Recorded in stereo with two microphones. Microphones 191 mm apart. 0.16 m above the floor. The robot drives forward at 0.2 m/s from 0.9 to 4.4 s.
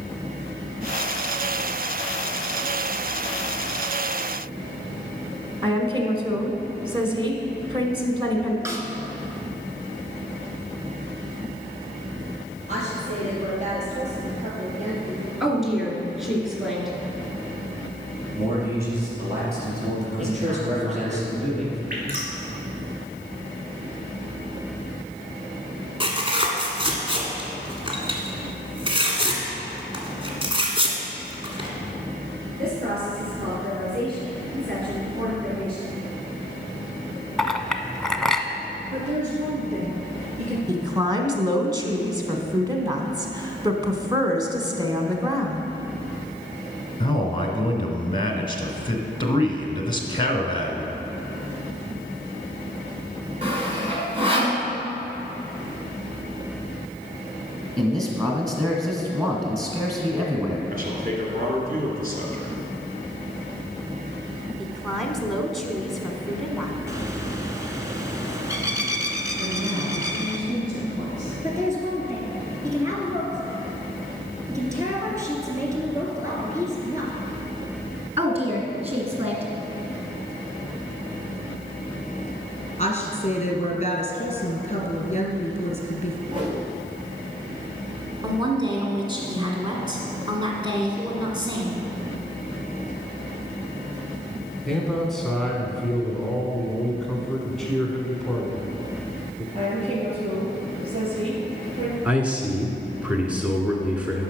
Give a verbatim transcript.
I am King O'Toole, says he, Prince and Plenipotentiary. I should say they were about as close as the public enemy. Oh dear, she exclaimed. More ages elapsed until the interest represents moving. This process is called realization, conception, or derivation. But there's one thing. He climbs low trees for fruit and nuts, but prefers to stay on the ground. How am I going to manage to fit three into this caravan? In this province, there exists want and scarcity everywhere. I shall take a broader view of the subject. He climbs low trees for fruit and nuts. But there's one thing. He can have a rope. He can tear out our sheets and make a rope flat and easy enough. Oh dear, she exclaimed. I should say they were about as handsome a couple of young people as could be. On one day on which he had wept, on that day he would not sing. Camp outside and feel that all the old comfort and cheer could depart. I am King O'Toole, says he. I see, pretty silvery framed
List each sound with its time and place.
5.6 s a woman speaking: 25° right (ahead or behind), 1.3 m
8.7 s a snare drum: 15° right (ahead or behind), 1.0 m
12.7 s a woman speaking: 35° right (ahead or behind), 4 m
15.4 s a woman speaking: centre (ahead or behind), 2.5 m
18.4 s a man speaking: 15° right (ahead or behind), 3.5 m
20.2 s a man speaking: 40° right (ahead or behind), 3.5 m
21.9 s dripping: 50° right (ahead or behind), 2.5 m
26.0 s tearing paper: 30° right (ahead or behind), 1.6 m
32.6 s a woman speaking: 60° right (ahead or behind), 2.5 m
37.4 s a clink: centre (ahead or behind), 0.7 m
38.9 s a woman speaking: 45° right (ahead or behind), 1.5 m
40.7 s a woman speaking: 20° right (ahead or behind), 1.1 m
47.0 s a man speaking: 25° left (ahead or behind), 1.4 m
53.4 s sawing: 30° right (ahead or behind), 1.9 m
57.8 s a man speaking: 20° right (ahead or behind), 1.8 m
60.7 s a man speaking: 50° right (ahead or behind), 2 m
64.6 s a woman speaking: centre (ahead or behind), 1.2 m
66.9 s a bird: 15° right (ahead or behind), 0.9 m
69.4 s a woman speaking: 45° right (ahead or behind), 3.5 m
71.4 s a woman speaking: 15° right (ahead or behind), 2.5 m
78.2 s a woman speaking: 30° right (ahead or behind), 2 m
82.8 s a woman speaking: 35° left (ahead or behind), 1.8 m
86.3 s a whoosh: 25° right (ahead or behind), 3.5 m
88.2 s a woman speaking: 25° right (ahead or behind), 1.9 m
94.7 s a man speaking: centre (ahead or behind), 1.2 m
99.5 s a woman speaking: 30° right (ahead or behind), 3.5 m
102.0 s a man speaking: 5° right (ahead or behind), 1.6 m